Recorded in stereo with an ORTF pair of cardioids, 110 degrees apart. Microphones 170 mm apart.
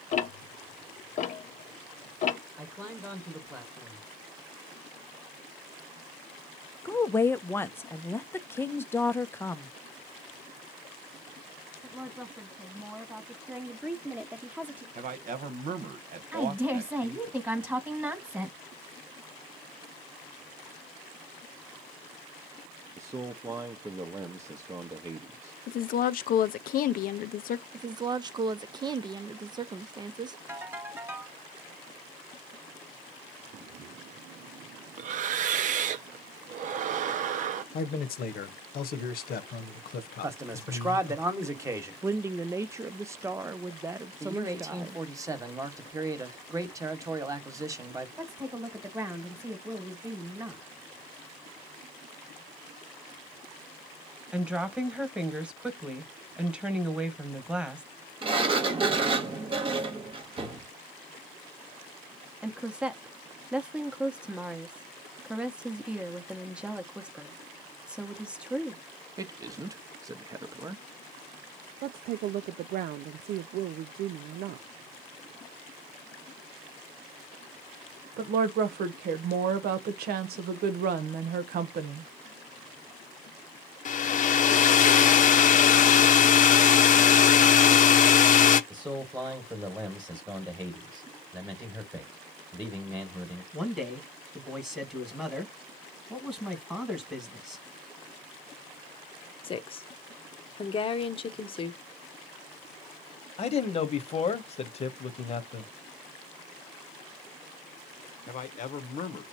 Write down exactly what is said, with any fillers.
I climbed onto the platform. Go away at once and let the king's daughter come. But Lord Rufford said more about it during the brief minute that he hesitated. Have I ever murmured at all? I dare say you think I'm talking nonsense. The soul flying from the lens has gone to Hades. It's as logical as it can be under the cir- it's as logical as it can be under the circumstances. Five minutes later, Elsevier stepped onto the cliff top. Custom has prescribed that on these occasions, blending the nature of the star with that of the summer eighteen forty-seven marked a period of great territorial acquisition by... Let's take a look at the ground and see if Will was dreaming or not. And dropping her fingers quickly and turning away from the glass. And Cosette, nestling close to Marius, caressed his ear with an angelic whisper. So it is true. It isn't, said the caterpillar. Let's take a look at the ground and see if Will was dreaming or not. But Lord Rufford cared more about the chance of a good run than her company. The soul flying from the limbs has gone to Hades, lamenting her fate, leaving manhood in... One day, the boy said to his mother, "What was my father's business?" Six. Hungarian chicken soup. I didn't know before, said Tip, looking at them. Have I ever murmured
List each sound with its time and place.
0.1 s ticking: 50° left, 0.9 m
2.6 s a man speaking: 15° right, 1.4 m
6.8 s a woman speaking: 15° left, 0.6 m
11.8 s a woman speaking: 10° right, 1.6 m
13.5 s a woman speaking: 10° right, 1.1 m
14.9 s a man speaking: 55° right, 1.1 m
16.3 s a woman speaking: 10° right, 1.6 m
23.0 s a man speaking: 20° right, 0.8 m
25.7 s a woman speaking: 55° left, 0.6 m
27.7 s a woman speaking: 25° right, 0.7 m
30.5 s a ringtone: 15° right, 1.5 m
33.5 s breathing: 50° right, 0.6 m
37.7 s a man speaking: 60° left, 1.2 m
40.2 s a man speaking: 15° right, 1.3 m
42.0 s a man speaking: 15° right, 0.7 m
44.2 s a man speaking: 20° right, 1.3 m
48.2 s a woman speaking: 15° right, 1.5 m
54.3 s a woman speaking: 5° right, 1.5 m
58.2 s a sliding door: 30° right, 1.2 m
62.4 s a woman speaking: 5° right, 0.9 m
69.2 s a man speaking: 20° right, 0.9 m
71.8 s a woman speaking: 65° right, 0.5 m
78.2 s a woman speaking: 65° right, 1.0 m
83.8 s a hair dryer: 50° left, 0.9 m
88.7 s a man speaking: 10° right, 1.4 m
93.5 s a man speaking: 5° right, 1.5 m
99.4 s a woman speaking: 30° left, 0.9 m
103.4 s a man speaking: 40° left, 1.1 m
108.3 s a man speaking: 50° left, 1.0 m